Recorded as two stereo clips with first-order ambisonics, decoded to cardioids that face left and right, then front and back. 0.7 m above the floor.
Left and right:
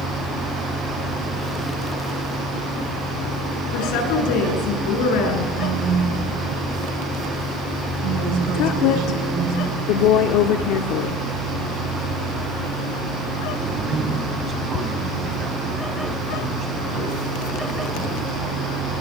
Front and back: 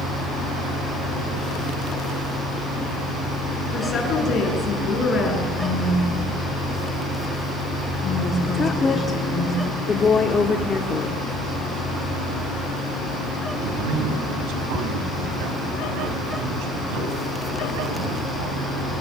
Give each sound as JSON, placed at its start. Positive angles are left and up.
{"t": 3.7, "sound": "a woman speaking", "azimuth_deg": 70, "distance_m": 9.0}
{"t": 5.6, "sound": "a woman speaking", "azimuth_deg": -70, "distance_m": 10.0}
{"t": 8.5, "sound": "a woman speaking", "azimuth_deg": 70, "distance_m": 1.5}
{"t": 13.6, "sound": "a man speaking", "azimuth_deg": -165, "distance_m": 5.5}